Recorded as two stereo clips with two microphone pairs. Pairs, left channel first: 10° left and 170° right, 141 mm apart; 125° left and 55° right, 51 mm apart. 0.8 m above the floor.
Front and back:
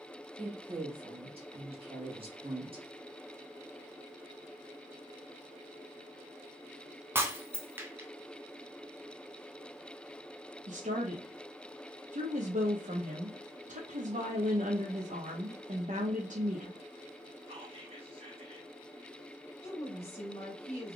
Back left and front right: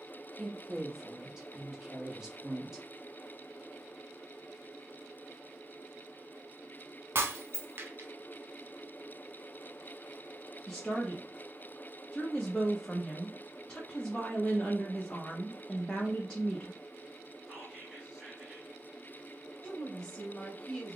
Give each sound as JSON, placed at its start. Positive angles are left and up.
{"t": 0.4, "sound": "a woman speaking", "azimuth_deg": -130, "distance_m": 1.5}
{"t": 7.2, "sound": "breaking glass", "azimuth_deg": -95, "distance_m": 0.7}
{"t": 10.7, "sound": "a woman speaking", "azimuth_deg": -165, "distance_m": 0.7}
{"t": 17.5, "sound": "whispering", "azimuth_deg": -130, "distance_m": 1.9}
{"t": 19.6, "sound": "a woman speaking", "azimuth_deg": 50, "distance_m": 1.3}